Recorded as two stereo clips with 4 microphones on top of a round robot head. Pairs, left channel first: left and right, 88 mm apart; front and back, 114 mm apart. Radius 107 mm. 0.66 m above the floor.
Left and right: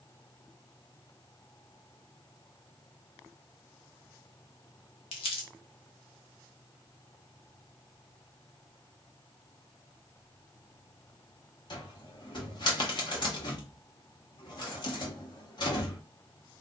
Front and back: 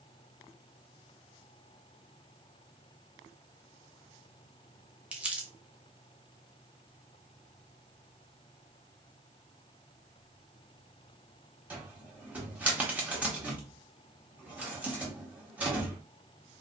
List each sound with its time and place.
5.1 s crumpling: 100° left, 0.7 m
11.7 s a cupboard door: 105° left, 1.1 m